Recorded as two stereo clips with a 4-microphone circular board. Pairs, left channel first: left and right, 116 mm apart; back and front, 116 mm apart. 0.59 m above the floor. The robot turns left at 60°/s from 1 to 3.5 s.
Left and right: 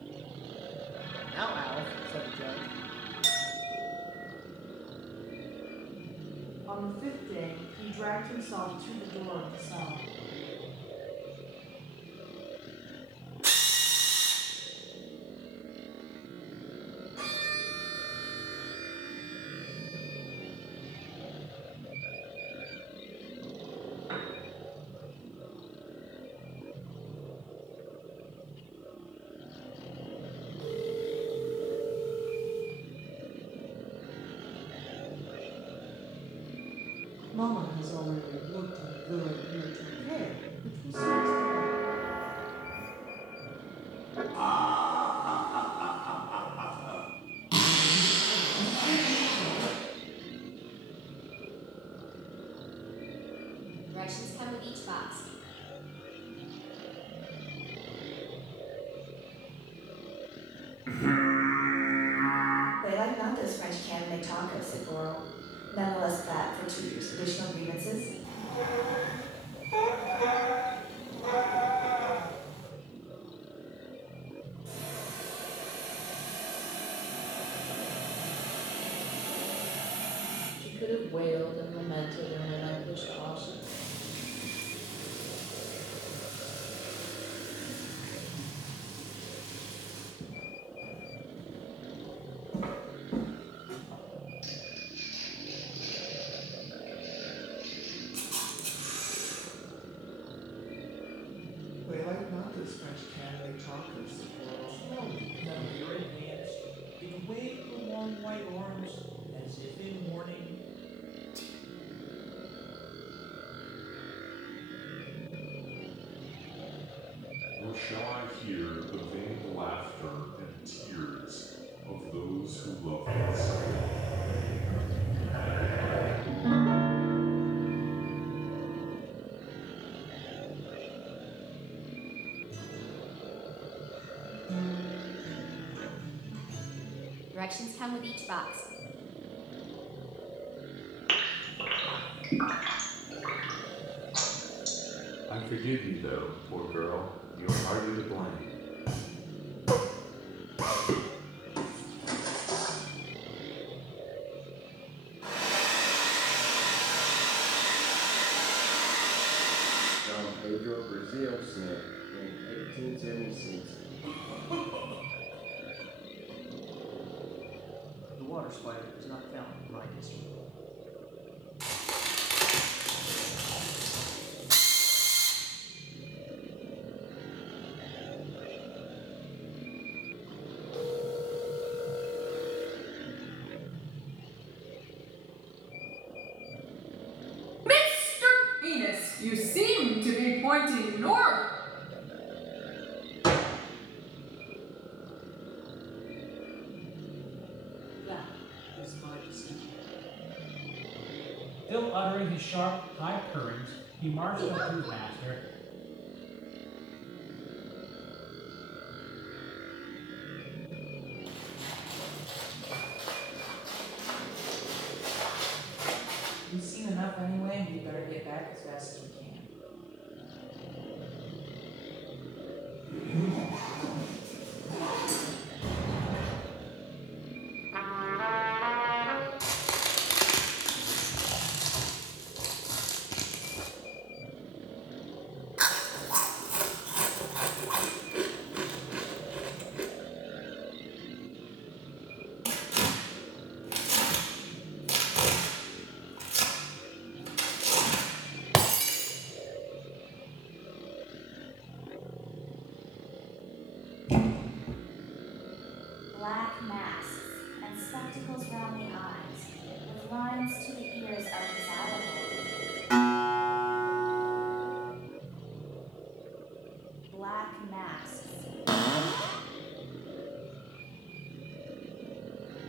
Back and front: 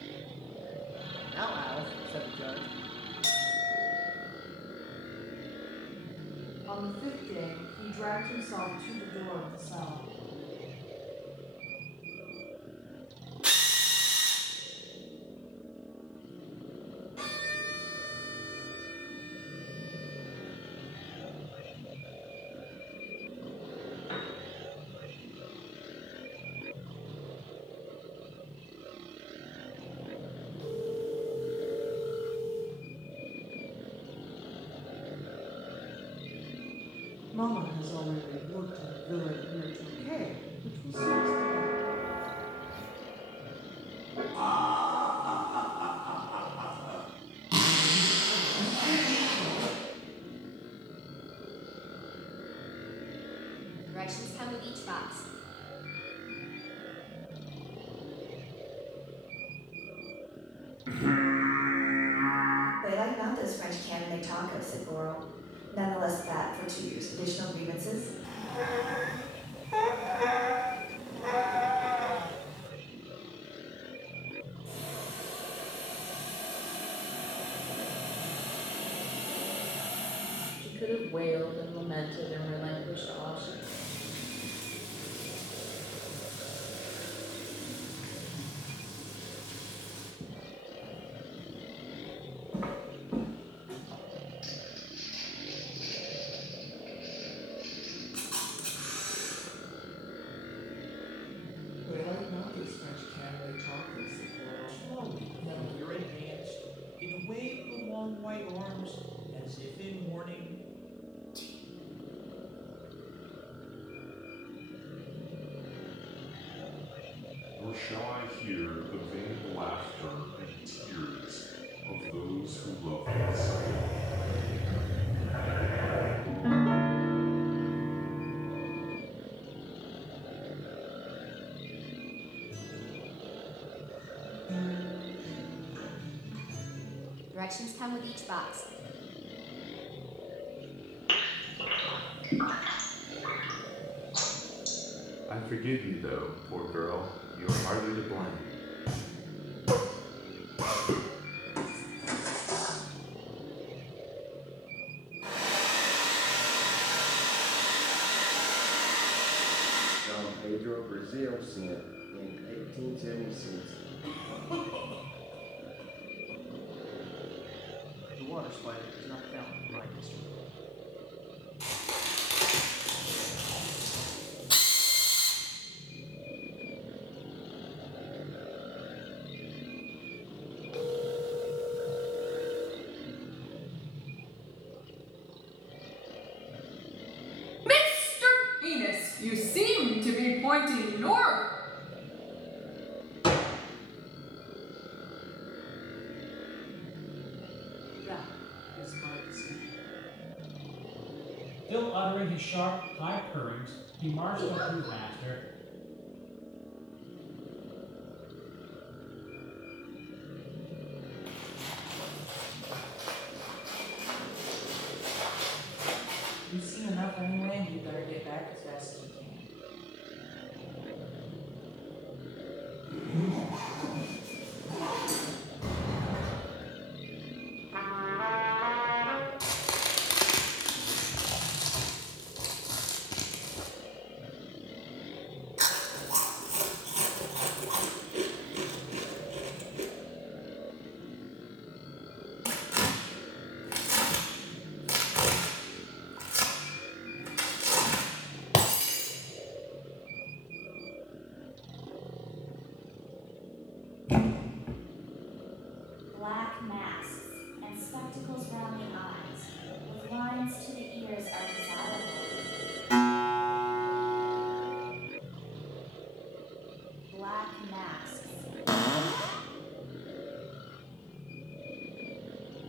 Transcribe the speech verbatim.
Now, Alice, said the judge. On the fifth day, he dragged himself to the door of the cell. Mama has already looked at the villa near to K, which was six. Directions come with each box. They like not those French candidate tacos, said Laurel. Nonetheless, that for two years. Additional grievances? She could have wailed and lamented and relinquished all she could. You're advanced and waved the long white arms as if in warning. Nor shall I hear the vain laughter and tears of those who love us. Directions come with each box. I forgive you, though, poor girl. You are hardly to blame. Don Pedro Brazil said in eighteen seventy-six. The water spider is not found in my district. Mister Penis, you seem to be pointing north. Still uttering his sharp, high purrings, he marched up to his master. You've seen enough anyway, and you better get back as fast as you can. Black masks and spectacles round the eyes, with lines to the ears are desirable. Black masks.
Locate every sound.
1.3 s a man speaking: 5° right, 0.6 m; by 3.1 s 110° right, 0.6 m
3.2 s a clink: 85° right, 1.6 m; by 4.1 s 100° right, 1.6 m
6.7 s a woman speaking: 140° right, 1.8 m
13.4 s a drill: 65° right, 1.1 m
17.2 s a violin: 150° right, 2 m
24.1 s a piano: 145° right, 1.1 m
30.6 s a phone ringing: 20° left, 2.5 m
37.3 s a woman speaking: 105° right, 1.0 m
40.9 s a bell: 15° right, 0.9 m
44.3 s laughter: 20° left, 1.7 m
47.5 s a zipper: 50° left, 1.1 m
53.9 s a woman speaking: 85° right, 1.5 m
60.9 s singing: 35° left, 0.8 m
62.8 s a woman speaking: 55° left, 2.5 m
68.2 s a squeak: 85° left, 0.6 m
74.7 s a hiss: 145° right, 1.9 m
80.6 s a woman speaking: 105° left, 1.7 m
83.6 s boiling: 125° right, 1.6 m
90.2 s footsteps: 75° left, 1.1 m
94.4 s crumpling: 80° left, 3 m
98.1 s a camera shutter: 100° right, 1.1 m
101.9 s a woman speaking: straight behind, 1.8 m
104.7 s a man speaking: 100° left, 1.2 m
111.3 s whispering: 145° right, 0.8 m
117.6 s a man speaking: 85° left, 3 m
123.1 s breathing: 120° left, 2 m
126.2 s a piano: 105° right, 0.6 m
132.5 s a guitar: 110° right, 2.5 m
137.3 s a woman speaking: 25° right, 0.6 m
141.1 s a gasp: 170° left, 1.7 m
145.3 s a man speaking: 75° left, 1.3 m
147.5 s a pop: 30° left, 1.6 m
151.5 s crushing: 125° left, 0.6 m
155.2 s a hair dryer: 45° left, 2 m
160.1 s a man speaking: 50° right, 0.7 m
164.0 s a cough: 135° right, 2.5 m
168.2 s a man speaking: 70° left, 0.8 m
171.6 s a crack: straight behind, 1.2 m
174.5 s a drill: 145° right, 0.5 m
180.7 s a phone ringing: 85° left, 1.6 m
187.7 s a shout: 105° right, 1.1 m
193.2 s a gunshot: 140° left, 1.3 m
198.0 s a woman speaking: 115° left, 1.0 m
201.7 s a man speaking: 155° left, 2.5 m
204.4 s a giggle: 170° right, 1.0 m
211.3 s footsteps: 105° left, 0.8 m; by 216.4 s 30° left, 3 m
216.5 s a woman speaking: 115° right, 1.5 m
222.9 s a zipper: 85° left, 3.5 m
225.6 s a sliding door: 120° left, 2 m
227.7 s a trumpet: 25° right, 0.8 m
229.4 s a crack: 140° left, 0.6 m
235.6 s chewing: 10° right, 0.5 m
242.4 s tearing paper: 70° right, 0.8 m
248.5 s breaking glass: straight behind, 1.1 m
254.1 s a thud: 105° left, 0.9 m
256.1 s a woman speaking: 25° left, 2.5 m
261.2 s a ringtone: 30° left, 2.0 m
262.9 s a guitar: 175° right, 2.5 m
267.1 s a woman speaking: 45° left, 0.8 m
268.7 s a cupboard door: 130° left, 0.5 m